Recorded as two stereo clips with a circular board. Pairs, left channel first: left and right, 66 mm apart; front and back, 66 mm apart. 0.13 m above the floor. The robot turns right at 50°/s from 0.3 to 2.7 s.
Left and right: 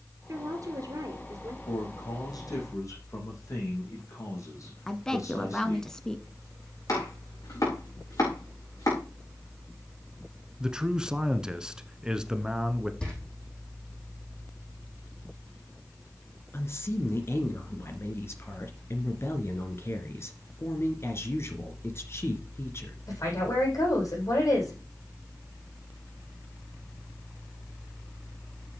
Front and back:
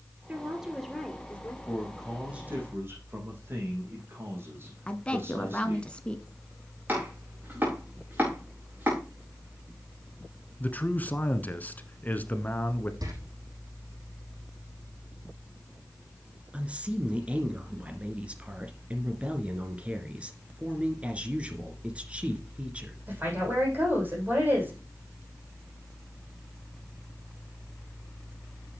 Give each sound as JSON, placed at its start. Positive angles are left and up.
{"t": 0.3, "sound": "a woman speaking", "azimuth_deg": -110, "distance_m": 2.0}
{"t": 1.7, "sound": "a man speaking", "azimuth_deg": 75, "distance_m": 5.5}
{"t": 4.9, "sound": "a woman speaking", "azimuth_deg": 25, "distance_m": 1.1}
{"t": 6.9, "sound": "chopping", "azimuth_deg": 115, "distance_m": 6.5}
{"t": 10.6, "sound": "a man speaking", "azimuth_deg": -25, "distance_m": 1.1}
{"t": 13.0, "sound": "a door slam", "azimuth_deg": 165, "distance_m": 4.5}
{"t": 16.5, "sound": "a woman speaking", "azimuth_deg": 115, "distance_m": 2.0}
{"t": 23.1, "sound": "a woman speaking", "azimuth_deg": 120, "distance_m": 7.5}